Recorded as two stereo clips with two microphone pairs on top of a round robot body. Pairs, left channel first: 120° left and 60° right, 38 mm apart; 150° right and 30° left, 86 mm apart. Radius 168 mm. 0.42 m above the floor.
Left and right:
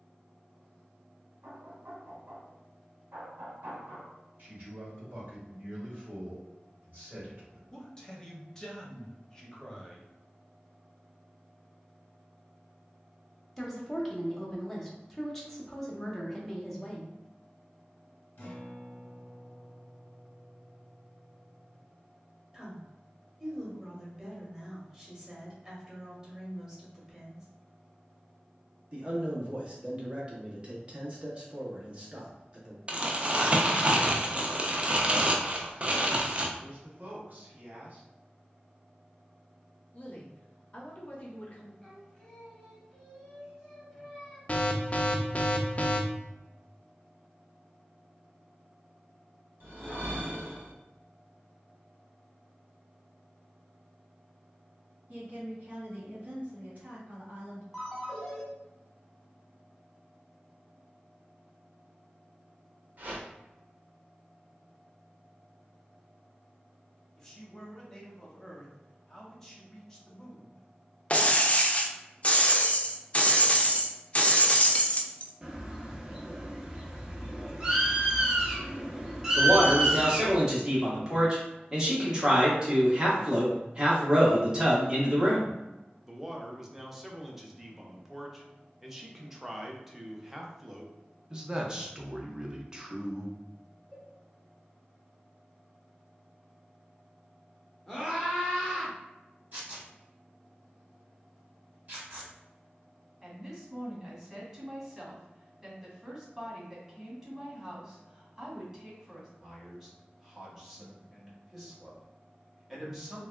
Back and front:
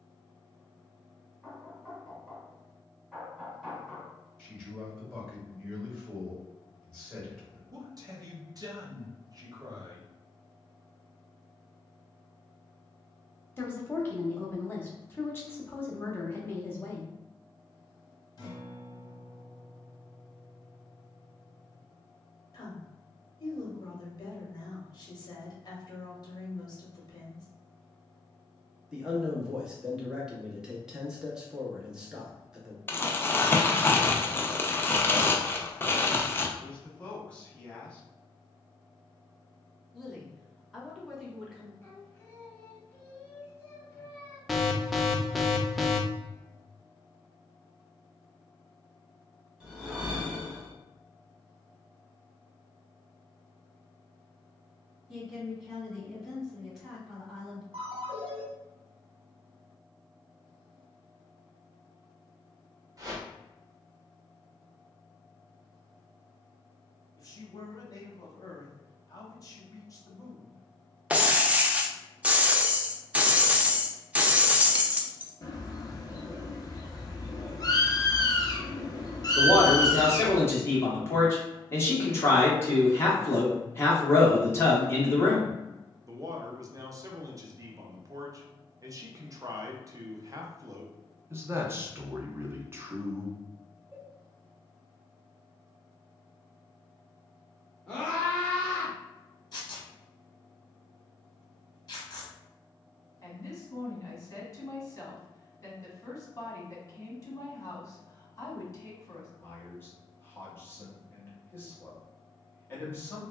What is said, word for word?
She drew out the bucket nearly full and set it on. "What have you done?" she cried. There was a forking in the open list through which the supposed murderer had made his way. "Come, you look rather better now," she said, after altering most of the pins. The unknown voice then directed me to take ten steps forward and stop at the... "Where's the folks?" he asked. "Lily, I wonder whether you would come..." "I'm gonna be surprised." He again recounted the events of the attack on the island. "If she were a native of Earth, how would she reach the moon?" The water was now several inches deep on the porch, and she contrived to half float, half row the tub into the room. The water was now several inches deep on the porch, and she contrived to half float. "Is that story really true?" Ah! "And this morning I said to myself that the first body that came to my house I would take for a..." Myers, Hodgson, and Hislop. And if some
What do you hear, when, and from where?
1.4 s knocking: 55° right, 1.6 m
4.4 s a man speaking: 55° right, 1.7 m
7.7 s a man speaking: 55° left, 0.9 m
13.6 s a woman speaking: 155° right, 1.1 m
18.4 s a guitar: 170° left, 0.6 m
22.5 s a woman speaking: 130° right, 1.3 m
28.9 s a man speaking: 60° right, 1.3 m
32.9 s crumpling: 105° right, 0.7 m
36.6 s a man speaking: 85° right, 1.5 m
39.9 s a woman speaking: 135° left, 0.9 m
41.8 s singing: 170° right, 1.4 m
44.5 s an alarm: 140° left, 0.6 m
49.6 s a whoosh: 55° right, 1.9 m
55.1 s a woman speaking: 60° right, 1.9 m
57.7 s a ringtone: 35° left, 0.8 m
63.0 s a whoosh: 20° right, 0.9 m
67.2 s a man speaking: 165° right, 1.1 m
71.1 s breaking glass: 115° left, 0.6 m
75.4 s a bird: 130° right, 0.9 m
79.3 s a man speaking: 120° right, 1.3 m
86.1 s a man speaking: 10° left, 0.8 m
91.3 s a man speaking: 20° right, 0.8 m
93.9 s a cowbell: 10° left, 1.4 m
97.9 s a scream: 165° right, 1.3 m
99.5 s tearing paper: 105° right, 1.2 m
103.2 s a woman speaking: 130° right, 1.8 m
109.4 s a man speaking: 145° right, 1.4 m